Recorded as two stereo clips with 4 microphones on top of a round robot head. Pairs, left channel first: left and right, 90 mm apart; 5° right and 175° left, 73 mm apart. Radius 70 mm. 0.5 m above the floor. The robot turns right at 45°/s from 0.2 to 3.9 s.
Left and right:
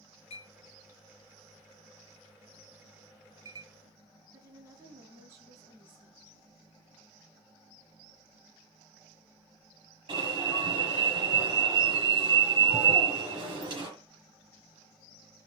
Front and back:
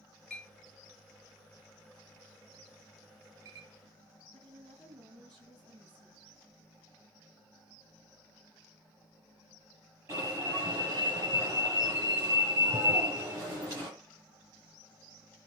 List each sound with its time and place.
0.3 s a clink: 70° left, 4.5 m; by 3.7 s 135° right, 4.5 m
4.3 s a woman speaking: 145° right, 9 m
10.1 s an alarm: 125° right, 8.5 m